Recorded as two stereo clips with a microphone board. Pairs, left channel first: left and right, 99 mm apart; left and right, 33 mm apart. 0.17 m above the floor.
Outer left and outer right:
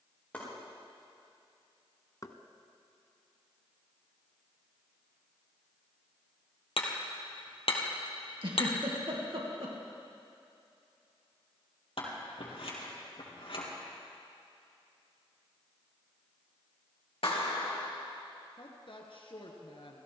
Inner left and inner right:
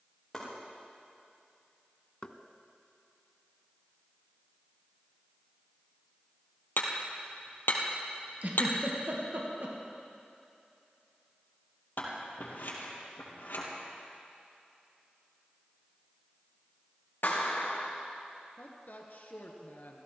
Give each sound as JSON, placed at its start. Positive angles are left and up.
{"t": 0.3, "sound": "chopping", "side_deg": 15, "distance_m": 7.0}
{"t": 2.2, "sound": "knocking", "side_deg": 35, "distance_m": 0.9}
{"t": 6.8, "sound": "hammering", "side_deg": 70, "distance_m": 2.5}
{"t": 8.4, "sound": "a giggle", "side_deg": -65, "distance_m": 3.0}
{"t": 12.0, "sound": "scissors", "side_deg": 70, "distance_m": 4.0}
{"t": 17.2, "sound": "a clap", "side_deg": 70, "distance_m": 3.0}
{"t": 18.6, "sound": "a woman speaking", "side_deg": 60, "distance_m": 2.5}